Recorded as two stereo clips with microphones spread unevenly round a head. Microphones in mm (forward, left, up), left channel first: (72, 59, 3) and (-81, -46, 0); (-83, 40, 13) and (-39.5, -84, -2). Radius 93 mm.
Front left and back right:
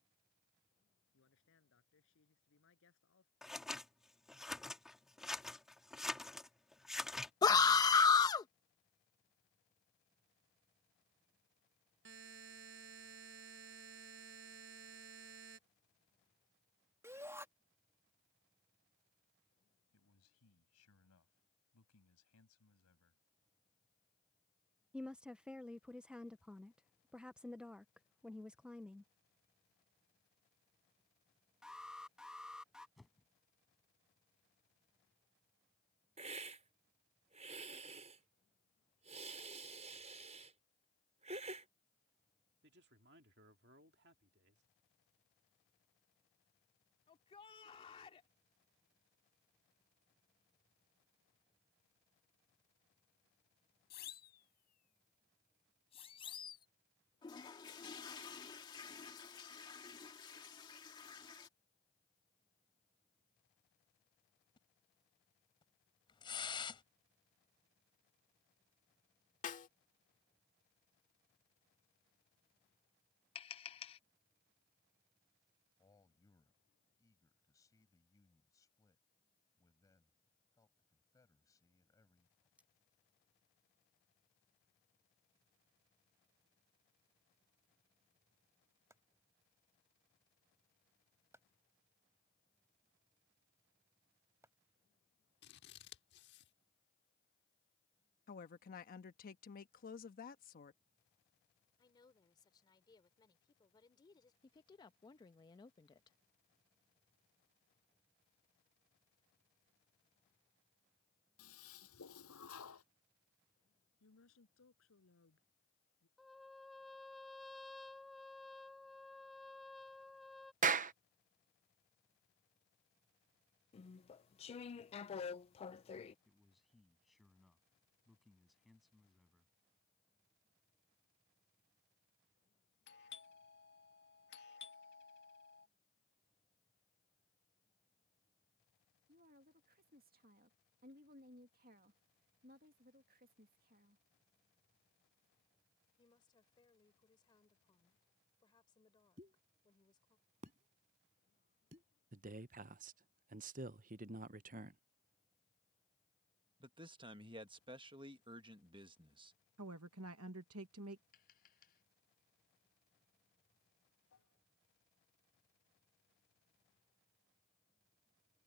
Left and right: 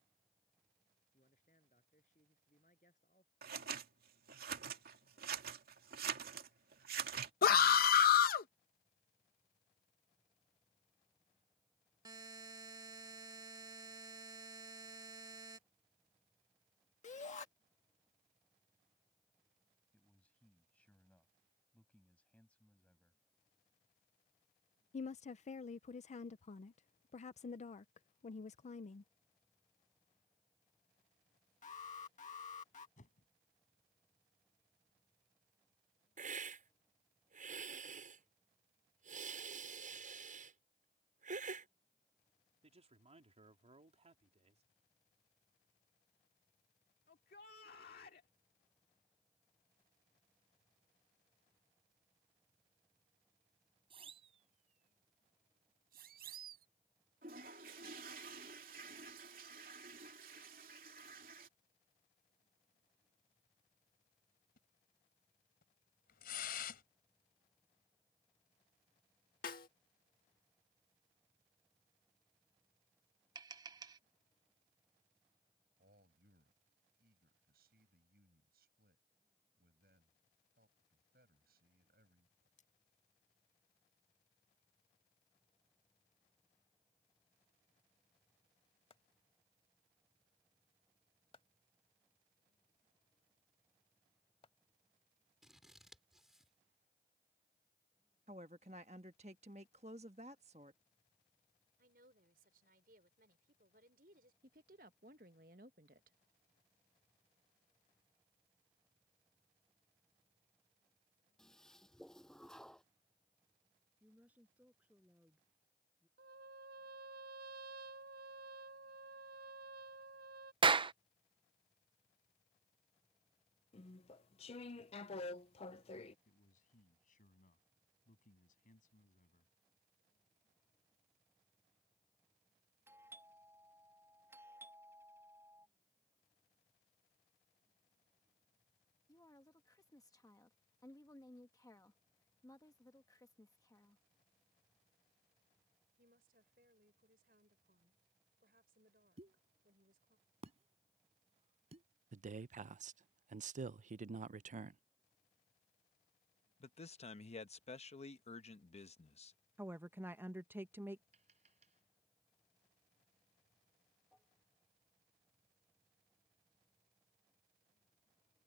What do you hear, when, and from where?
1.1 s a man speaking: 55° left
3.4 s scissors: 60° right
7.4 s a scream: 105° left
12.1 s a buzzer: 125° right
17.0 s a shout: 140° left
19.9 s a man speaking: 25° left
24.9 s a woman speaking: 130° left
31.6 s an alarm: 130° left
33.0 s a whoosh: 125° left
36.2 s a hiss: 90° right
42.6 s a man speaking: 110° right
47.1 s a shout: 95° left
53.9 s a siren: 5° right; by 56.6 s 35° right
57.2 s a toilet flushing: 35° right
64.6 s a splash: 100° left
69.4 s a snare drum: 85° left
73.3 s tapping: 20° right
75.8 s a man speaking: 40° right
82.6 s cutlery clinking: 130° left
88.9 s chopping: 140° left
95.4 s scissors: 20° left
98.3 s a woman speaking: 15° right
101.8 s a woman speaking: 35° right
104.4 s a woman speaking: 35° right
111.4 s a toilet flushing: 20° left
114.0 s a woman speaking: 10° left
116.2 s a trumpet: 55° right
120.6 s a clap: 105° right
123.7 s chewing: 80° left
126.2 s a man speaking: 125° left
132.9 s a doorbell: 5° left
139.1 s a woman speaking: 175° left
146.0 s a woman speaking: 35° right
149.2 s a pop: 100° right
152.1 s a man speaking: 95° right
156.6 s a man speaking: 150° left
159.6 s a woman speaking: 145° right
161.1 s tapping: 10° right
164.1 s dishes clattering: 15° left